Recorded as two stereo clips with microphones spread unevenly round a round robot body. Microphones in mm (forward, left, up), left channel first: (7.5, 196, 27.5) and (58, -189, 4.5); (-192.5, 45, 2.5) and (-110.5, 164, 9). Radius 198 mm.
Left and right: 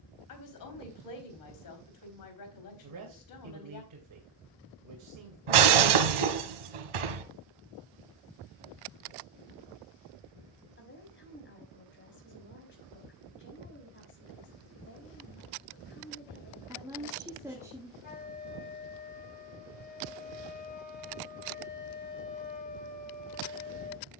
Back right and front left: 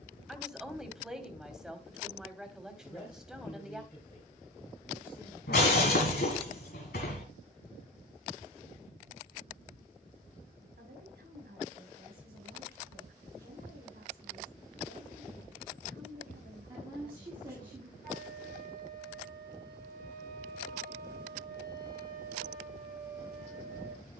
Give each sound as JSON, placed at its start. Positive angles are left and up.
{"t": 0.3, "sound": "a woman speaking", "azimuth_deg": 140, "distance_m": 3.5}
{"t": 2.8, "sound": "a man speaking", "azimuth_deg": -40, "distance_m": 2.5}
{"t": 5.5, "sound": "breaking glass", "azimuth_deg": -80, "distance_m": 1.8}
{"t": 10.8, "sound": "a woman speaking", "azimuth_deg": 35, "distance_m": 5.0}
{"t": 16.7, "sound": "a woman speaking", "azimuth_deg": -5, "distance_m": 1.6}
{"t": 18.0, "sound": "a flute", "azimuth_deg": 30, "distance_m": 7.0}